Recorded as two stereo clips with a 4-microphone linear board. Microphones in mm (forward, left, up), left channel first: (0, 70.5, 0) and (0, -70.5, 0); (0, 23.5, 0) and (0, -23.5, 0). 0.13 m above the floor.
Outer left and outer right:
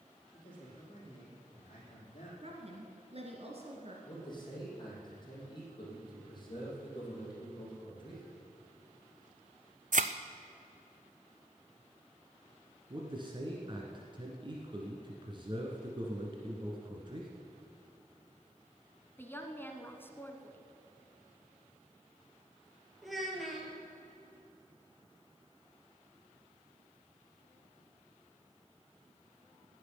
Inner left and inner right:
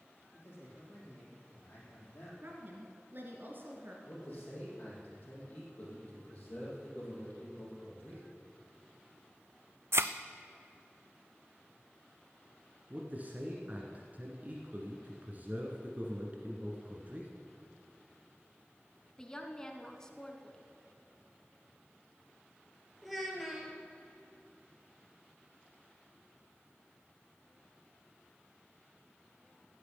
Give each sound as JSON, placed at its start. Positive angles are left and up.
{"t": 0.3, "sound": "a man speaking", "side_deg": 45, "distance_m": 5.5}
{"t": 2.4, "sound": "a woman speaking", "side_deg": -45, "distance_m": 2.0}
{"t": 4.0, "sound": "a man speaking", "side_deg": 35, "distance_m": 5.5}
{"t": 9.9, "sound": "a thud", "side_deg": -65, "distance_m": 0.7}
{"t": 12.9, "sound": "a man speaking", "side_deg": -35, "distance_m": 1.7}
{"t": 19.2, "sound": "a woman speaking", "side_deg": 15, "distance_m": 1.2}
{"t": 23.0, "sound": "a child speaking", "side_deg": 0, "distance_m": 2.5}